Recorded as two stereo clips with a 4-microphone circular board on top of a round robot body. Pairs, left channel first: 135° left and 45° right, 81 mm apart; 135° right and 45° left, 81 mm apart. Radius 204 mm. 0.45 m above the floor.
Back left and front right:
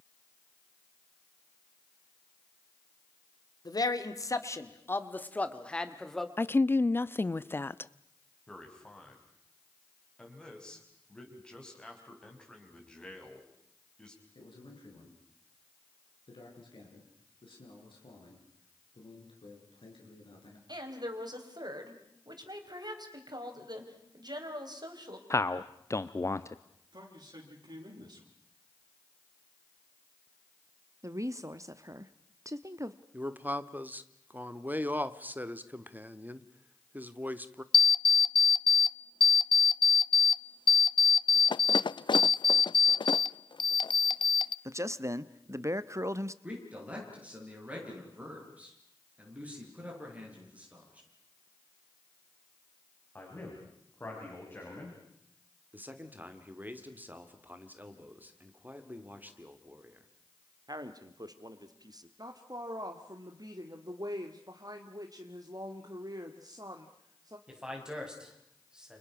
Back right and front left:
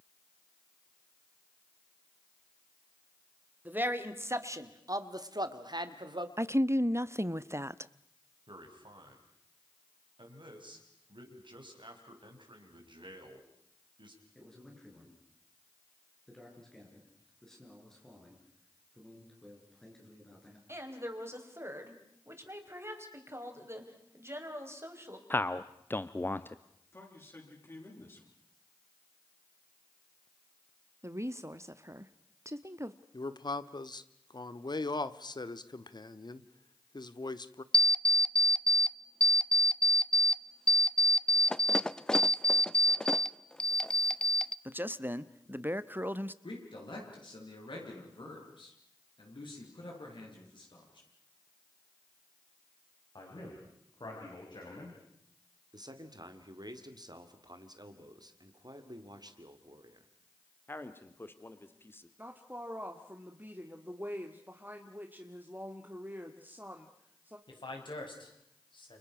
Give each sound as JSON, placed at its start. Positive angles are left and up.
{"t": 3.6, "sound": "a man speaking", "azimuth_deg": 110, "distance_m": 2.0}
{"t": 6.4, "sound": "a woman speaking", "azimuth_deg": 85, "distance_m": 1.0}
{"t": 8.5, "sound": "a man speaking", "azimuth_deg": 55, "distance_m": 5.0}
{"t": 14.3, "sound": "a man speaking", "azimuth_deg": 140, "distance_m": 8.0}
{"t": 20.7, "sound": "a woman speaking", "azimuth_deg": -10, "distance_m": 4.0}
{"t": 25.3, "sound": "a man speaking", "azimuth_deg": 170, "distance_m": 1.0}
{"t": 26.9, "sound": "a man speaking", "azimuth_deg": -80, "distance_m": 8.5}
{"t": 31.0, "sound": "a woman speaking", "azimuth_deg": 0, "distance_m": 1.1}
{"t": 33.1, "sound": "a man speaking", "azimuth_deg": -110, "distance_m": 1.5}
{"t": 37.7, "sound": "an alarm clock", "azimuth_deg": 145, "distance_m": 0.5}
{"t": 44.6, "sound": "a man speaking", "azimuth_deg": -10, "distance_m": 1.0}
{"t": 46.4, "sound": "a man speaking", "azimuth_deg": -120, "distance_m": 8.5}
{"t": 53.1, "sound": "a man speaking", "azimuth_deg": -160, "distance_m": 6.0}
{"t": 55.7, "sound": "a man speaking", "azimuth_deg": 20, "distance_m": 2.5}
{"t": 60.7, "sound": "a man speaking", "azimuth_deg": -75, "distance_m": 1.9}
{"t": 62.2, "sound": "a woman speaking", "azimuth_deg": -20, "distance_m": 2.0}
{"t": 67.5, "sound": "a man speaking", "azimuth_deg": -125, "distance_m": 6.0}